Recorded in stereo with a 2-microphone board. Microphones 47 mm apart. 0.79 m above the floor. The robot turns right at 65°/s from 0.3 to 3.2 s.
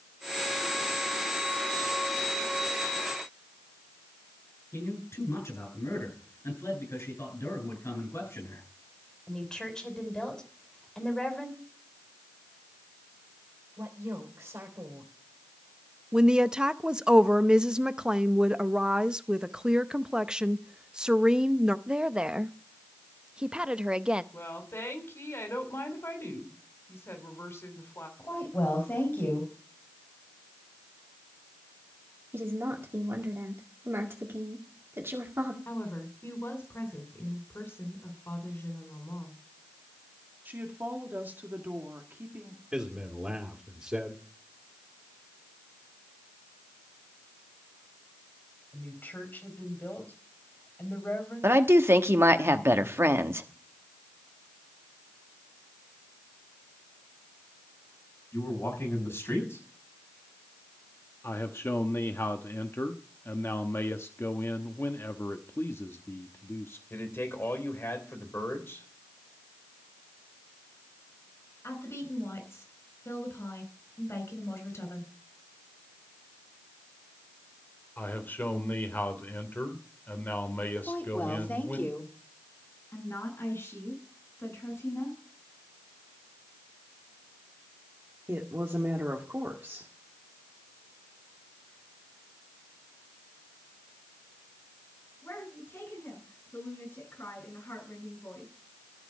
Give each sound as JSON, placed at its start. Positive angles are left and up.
{"t": 4.7, "sound": "a man speaking", "side_deg": 80, "distance_m": 9.0}
{"t": 9.3, "sound": "a woman speaking", "side_deg": 15, "distance_m": 3.5}
{"t": 13.8, "sound": "a woman speaking", "side_deg": -80, "distance_m": 3.0}
{"t": 16.1, "sound": "a woman speaking", "side_deg": -20, "distance_m": 0.5}
{"t": 21.9, "sound": "a woman speaking", "side_deg": -20, "distance_m": 0.5}
{"t": 24.3, "sound": "a woman speaking", "side_deg": 70, "distance_m": 3.0}
{"t": 28.2, "sound": "a woman speaking", "side_deg": 55, "distance_m": 3.5}
{"t": 32.3, "sound": "a woman speaking", "side_deg": -65, "distance_m": 2.0}
{"t": 35.6, "sound": "a woman speaking", "side_deg": 65, "distance_m": 3.0}
{"t": 40.5, "sound": "a woman speaking", "side_deg": -45, "distance_m": 1.9}
{"t": 42.7, "sound": "a man speaking", "side_deg": -25, "distance_m": 2.0}
{"t": 48.7, "sound": "a woman speaking", "side_deg": 45, "distance_m": 3.5}
{"t": 51.4, "sound": "a woman speaking", "side_deg": -65, "distance_m": 1.1}
{"t": 58.3, "sound": "a man speaking", "side_deg": 65, "distance_m": 7.0}
{"t": 61.2, "sound": "a man speaking", "side_deg": 65, "distance_m": 0.9}
{"t": 66.9, "sound": "a man speaking", "side_deg": 60, "distance_m": 3.5}
{"t": 71.6, "sound": "a woman speaking", "side_deg": 80, "distance_m": 5.0}
{"t": 78.0, "sound": "a man speaking", "side_deg": 45, "distance_m": 2.5}
{"t": 80.8, "sound": "a woman speaking", "side_deg": 45, "distance_m": 2.5}
{"t": 82.9, "sound": "a woman speaking", "side_deg": 65, "distance_m": 8.5}
{"t": 88.3, "sound": "a woman speaking", "side_deg": -50, "distance_m": 1.5}
{"t": 95.2, "sound": "a woman speaking", "side_deg": 55, "distance_m": 9.5}